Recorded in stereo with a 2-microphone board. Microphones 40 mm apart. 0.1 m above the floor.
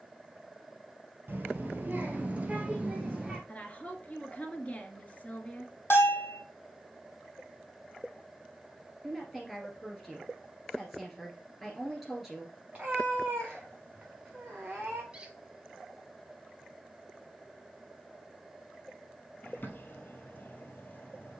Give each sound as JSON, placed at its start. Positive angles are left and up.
{"t": 1.3, "sound": "a child speaking", "side_deg": -55, "distance_m": 1.9}
{"t": 3.5, "sound": "a woman speaking", "side_deg": 35, "distance_m": 1.6}
{"t": 5.9, "sound": "a bell", "side_deg": 70, "distance_m": 2.5}
{"t": 9.0, "sound": "a woman speaking", "side_deg": 0, "distance_m": 1.6}
{"t": 12.7, "sound": "a cat meowing", "side_deg": -30, "distance_m": 2.5}
{"t": 15.1, "sound": "a squeak", "side_deg": -20, "distance_m": 1.0}
{"t": 19.4, "sound": "a bird", "side_deg": 55, "distance_m": 1.3}